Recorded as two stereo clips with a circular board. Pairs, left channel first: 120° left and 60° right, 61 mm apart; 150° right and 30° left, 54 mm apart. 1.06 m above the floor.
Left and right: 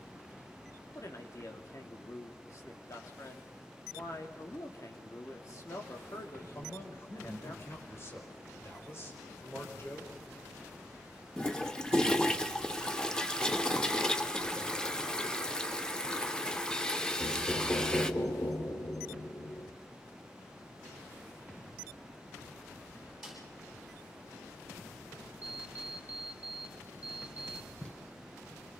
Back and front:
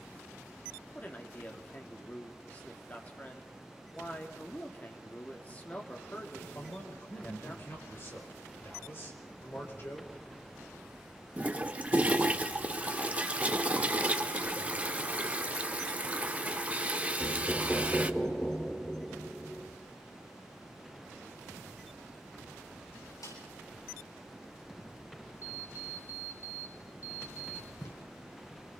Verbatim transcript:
What an idea of a kangaroo, the swift duck's friend. Why, a real kangaroo would smelt or heard it alone. And there count yourself. Dallas, Mark Joe.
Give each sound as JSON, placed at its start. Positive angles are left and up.
{"t": 0.9, "sound": "a man speaking", "azimuth_deg": 150, "distance_m": 2.5}
{"t": 6.5, "sound": "a man speaking", "azimuth_deg": 165, "distance_m": 5.0}
{"t": 11.4, "sound": "a toilet flushing", "azimuth_deg": 50, "distance_m": 0.8}
{"t": 17.2, "sound": "knocking", "azimuth_deg": 130, "distance_m": 2.5}
{"t": 23.2, "sound": "a snare drum", "azimuth_deg": -145, "distance_m": 9.5}
{"t": 25.4, "sound": "an alarm clock", "azimuth_deg": -125, "distance_m": 2.5}
{"t": 27.8, "sound": "tape being pulled", "azimuth_deg": -170, "distance_m": 3.0}